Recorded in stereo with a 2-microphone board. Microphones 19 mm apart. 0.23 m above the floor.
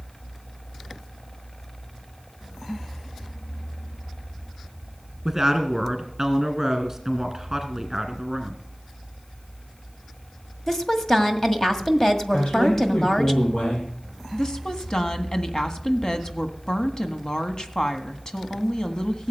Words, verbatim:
Without a word, Eleanor rose and walked haughtily out of the room. This was done, and the aspen beds were Actually, burnt in a large... Away. This was done, and the aspen beds were burnt in a large fire, till only a little heat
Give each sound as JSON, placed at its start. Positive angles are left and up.
{"t": 5.2, "sound": "a woman speaking", "side_deg": -25, "distance_m": 2.5}
{"t": 10.7, "sound": "a woman speaking", "side_deg": 25, "distance_m": 1.6}
{"t": 12.3, "sound": "a woman speaking", "side_deg": 65, "distance_m": 6.5}
{"t": 14.4, "sound": "a woman speaking", "side_deg": 40, "distance_m": 1.6}